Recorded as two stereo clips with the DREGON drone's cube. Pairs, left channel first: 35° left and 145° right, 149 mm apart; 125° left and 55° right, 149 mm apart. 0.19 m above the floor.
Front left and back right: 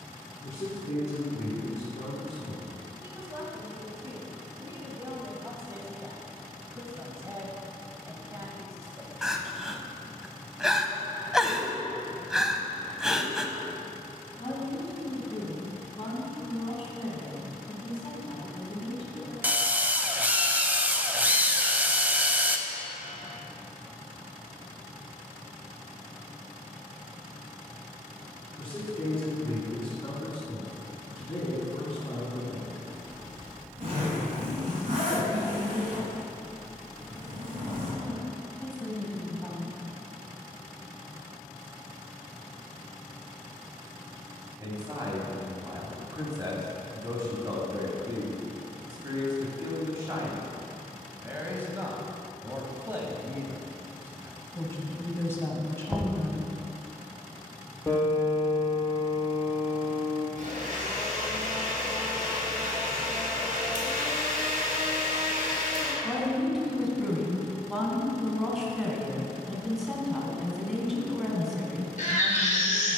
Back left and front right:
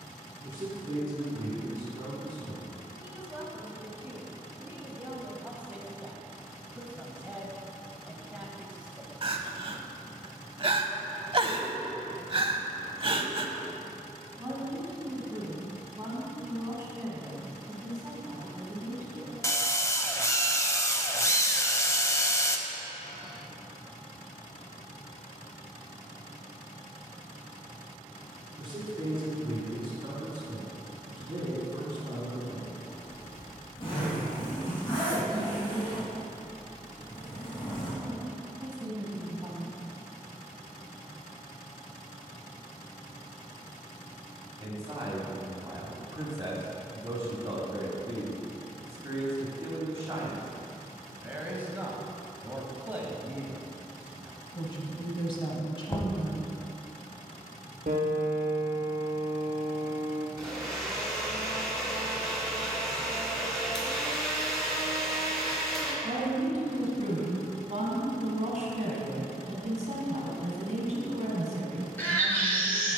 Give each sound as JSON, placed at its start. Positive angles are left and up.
{"t": 0.4, "sound": "a man speaking", "azimuth_deg": 15, "distance_m": 2.5}
{"t": 3.0, "sound": "a woman speaking", "azimuth_deg": -105, "distance_m": 1.4}
{"t": 5.4, "sound": "a man speaking", "azimuth_deg": -115, "distance_m": 1.0}
{"t": 9.2, "sound": "crying", "azimuth_deg": -60, "distance_m": 0.6}
{"t": 14.4, "sound": "a woman speaking", "azimuth_deg": 5, "distance_m": 2.0}
{"t": 19.4, "sound": "a drill", "azimuth_deg": 155, "distance_m": 0.5}
{"t": 28.6, "sound": "a man speaking", "azimuth_deg": -5, "distance_m": 2.5}
{"t": 32.9, "sound": "a zipper", "azimuth_deg": 175, "distance_m": 2.5}
{"t": 38.0, "sound": "a woman speaking", "azimuth_deg": -30, "distance_m": 1.6}
{"t": 44.6, "sound": "a man speaking", "azimuth_deg": -100, "distance_m": 1.6}
{"t": 51.2, "sound": "a man speaking", "azimuth_deg": -105, "distance_m": 1.1}
{"t": 54.5, "sound": "a woman speaking", "azimuth_deg": 95, "distance_m": 1.1}
{"t": 55.9, "sound": "knocking", "azimuth_deg": 150, "distance_m": 0.8}
{"t": 57.9, "sound": "a piano", "azimuth_deg": -40, "distance_m": 1.1}
{"t": 60.4, "sound": "a blender", "azimuth_deg": -150, "distance_m": 1.9}
{"t": 66.0, "sound": "a woman speaking", "azimuth_deg": -55, "distance_m": 1.6}
{"t": 72.0, "sound": "a baby crying", "azimuth_deg": 50, "distance_m": 2.5}